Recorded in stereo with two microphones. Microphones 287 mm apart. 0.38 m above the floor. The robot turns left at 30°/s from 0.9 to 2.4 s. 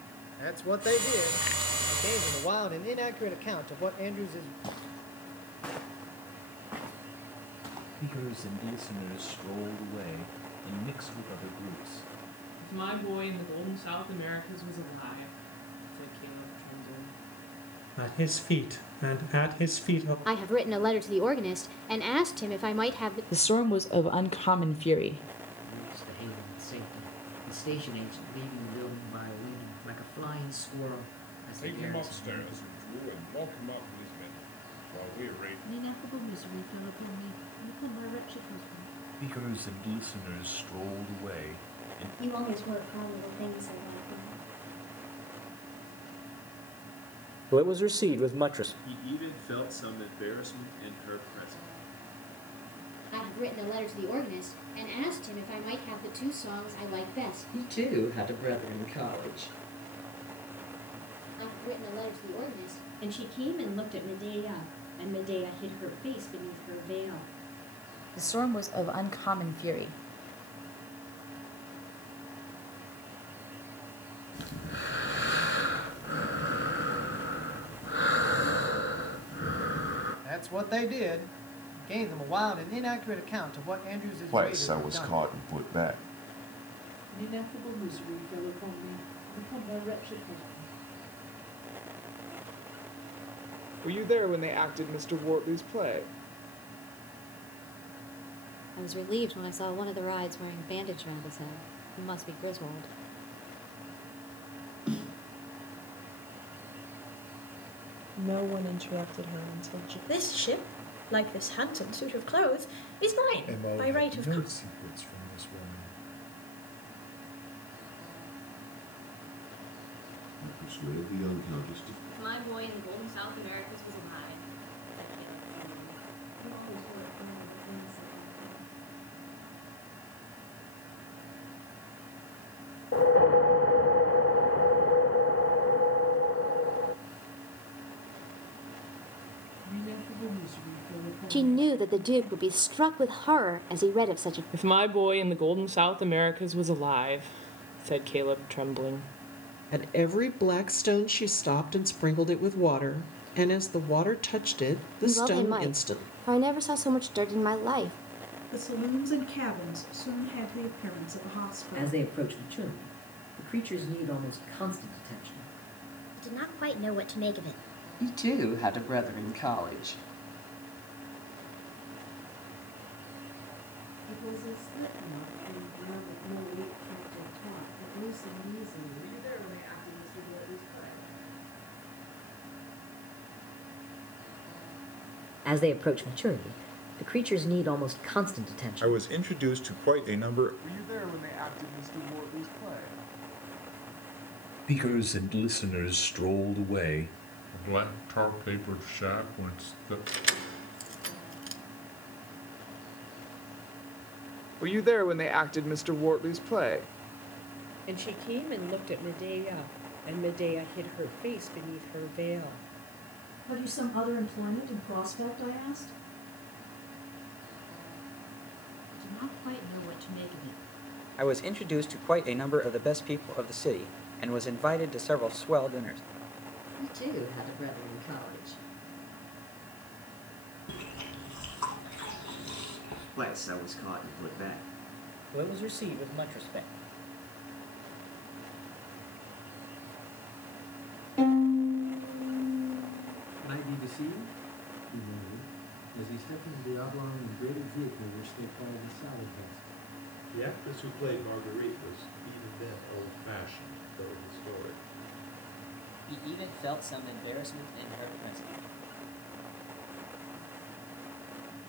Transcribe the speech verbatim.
That's what they did. Gave a wild and inaccurate account of what Andrews is. Speakers and listeners strolled away and mixed with other groups. If my boy in the golden South Americas was alive, said Caleb Trimson. At his feet, and at his feet... Oh. I have written a letter to the organist and asked him if I might have... The, the storm was of uncommon fury. We reached the haven with safety. The station agent leaving the building by a window, like a flying squirrel. Take him upstairs, Drew, and walk him out with his men, while we await... An ineffable misery fell upon me, and upon my wretched husband. Speakers and listeners strolled away, and... You always work on little things I like. Well, it was received with much respect. He even felt some embarrassment in her presence. I have written a letter to the organist, and asked him if I might have the two songs I like best. He too had a brother in college. I have written a letter to the organist. And she came and looked at Medea, and Medea hid her face beneath her veil. The storm was of uncommon fury. That's what they did. Gave them a wild and inaccurate account of what Andrews' raiders Twice I was done. Caught and put back. An ineffable misery fell upon me, and upon my wretched husband. Were you there when they acted Mister Wortley's play? I was relieved when I saw one of the rides wearing a bandage around his head. He must be Griswold. No one interrupted her until she... This ship, like this handsome suit of clothes, is mine, Emma by right of... No secrets from this woman. I persuaded the young countess to... If my boy in the golden South Americas was alive, I can't. You always work on the things that She knew that the Duke would be struck with horror as he read of such a... If my boy in the golden South Americas was alive, said Caleb, trembling. At every black stone she stopped and sprinkled it with water, and as the water touched it, the well, stone instantly... For I never saw so much dirt in my life. The saloons and cabins soon had the appearance of a hospital. As they approached the tomb, the creatures needed almost constant attention. I did not quite know what to make of it. He too had a brother in college. It was a slip knot in the ground with no weight kept or taut, but loosened easily. Were you there when they acted Mister Wortley's play? As they approach maturity, the creatures need almost constant attention. I was introduced to quite a number... Were you there when they acted Mister Wortley's play? Speakers and listeners strolled away. A black tar-papered shack whence the... Were you there when they acted Mister Wortley's play? And she came and looked at Medea, and Medea hid her face beneath her veil. Have you some other employment in prospect, I asked? I do not quite know what to make of it. I was introduced to quite a number of the best people of the city, and was invited to several swell dinners. You too had a brother in college. Twice I was caught and put back. Well, it was received with much respect. Can I be deceived? He wondered, as he stepped into the oblong and braided vehicle which they called the salad vest. The actress who played Marguerite was even then old-fashioned, though historic. He even felt some embarrassment in her presence.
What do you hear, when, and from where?
0.4 s a man speaking: 85° left, 1.1 m; by 4.5 s 40° left, 1.1 m
4.6 s footsteps: 15° left (ahead or behind), 2.5 m; by 7.9 s 10° right (ahead or behind), 5 m
8.0 s a man speaking: 15° left (ahead or behind), 1.9 m
12.6 s a woman speaking: 50° left (ahead or behind), 6 m
18.0 s a man speaking: 45° left (ahead or behind), 1.8 m
20.2 s a woman speaking: centre (ahead or behind), 1.0 m
23.3 s a woman speaking: 20° left (ahead or behind), 0.8 m
25.6 s a man speaking: 45° left (ahead or behind), 5 m
31.6 s a man speaking: 35° left (ahead or behind), 2.5 m
35.6 s a woman speaking: 50° left (ahead or behind), 3.5 m
39.2 s a man speaking: 5° right (ahead or behind), 1.8 m
42.2 s a woman speaking: 30° left (ahead or behind), 8.5 m
47.5 s a man speaking: 15° right (ahead or behind), 1.0 m
48.9 s a man speaking: 45° left (ahead or behind), 3.5 m
53.1 s a woman speaking: 30° left (ahead or behind), 6 m
57.5 s a woman speaking: 35° left (ahead or behind), 8 m
61.4 s a woman speaking: 15° left (ahead or behind), 9.5 m
63.0 s a woman speaking: centre (ahead or behind), 5 m
68.2 s a woman speaking: 10° left (ahead or behind), 1.3 m
74.3 s breathing: 40° left (ahead or behind), 2 m
80.2 s a man speaking: centre (ahead or behind), 2 m
84.3 s a man speaking: 15° right (ahead or behind), 1.9 m
87.1 s a woman speaking: 5° left (ahead or behind), 6 m
93.8 s a woman speaking: 25° right (ahead or behind), 0.9 m
98.8 s a woman speaking: 20° left (ahead or behind), 1.1 m
104.9 s a snare drum: 5° right (ahead or behind), 1.2 m
108.2 s a woman speaking: 20° right (ahead or behind), 1.5 m
110.1 s a woman speaking: 45° left (ahead or behind), 1.9 m
113.5 s a man speaking: 35° left (ahead or behind), 2 m
120.4 s a man speaking: 55° left (ahead or behind), 4.5 m
122.1 s a woman speaking: 65° left (ahead or behind), 5.5 m
126.4 s a woman speaking: 50° left (ahead or behind), 7 m
132.9 s a whoosh: 50° left (ahead or behind), 0.5 m
139.7 s a woman speaking: centre (ahead or behind), 8 m
141.3 s a woman speaking: 15° right (ahead or behind), 0.8 m
144.5 s a woman speaking: 25° right (ahead or behind), 0.9 m
149.7 s a woman speaking: 30° left (ahead or behind), 1.3 m
155.0 s a woman speaking: 15° right (ahead or behind), 1.0 m
158.5 s a woman speaking: 45° left (ahead or behind), 5 m
161.7 s a man speaking: 5° left (ahead or behind), 6 m
166.2 s a woman speaking: 45° left (ahead or behind), 1.5 m
168.0 s a woman speaking: 15° left (ahead or behind), 2.5 m
174.1 s a woman speaking: 30° left (ahead or behind), 6.5 m
179.0 s a woman speaking: 45° left (ahead or behind), 6 m
185.4 s a man speaking: 5° right (ahead or behind), 1.1 m
188.8 s a man speaking: 45° right (ahead or behind), 1.2 m
190.6 s a woman speaking: 10° right (ahead or behind), 2.5 m
194.7 s a man speaking: 35° left (ahead or behind), 1.7 m
197.5 s a man speaking: 50° left (ahead or behind), 2.5 m
200.1 s keys jangling: 45° right (ahead or behind), 1.1 m
204.6 s a woman speaking: centre (ahead or behind), 0.8 m
207.9 s a woman speaking: 30° right (ahead or behind), 1.8 m
213.5 s a woman speaking: 45° left (ahead or behind), 9 m
218.9 s a woman speaking: 60° left (ahead or behind), 3 m
221.2 s a man speaking: centre (ahead or behind), 1.0 m
226.8 s a woman speaking: 15° left (ahead or behind), 4.5 m
230.7 s chewing: 70° left (ahead or behind), 4.5 m
233.2 s a man speaking: 55° left (ahead or behind), 5.5 m
235.3 s a man speaking: 35° right (ahead or behind), 2 m
241.2 s a violin: 5° left (ahead or behind), 7 m
243.4 s a man speaking: 60° left (ahead or behind), 5.5 m
250.3 s a man speaking: 55° left (ahead or behind), 6.5 m
256.1 s a man speaking: 15° left (ahead or behind), 2.5 m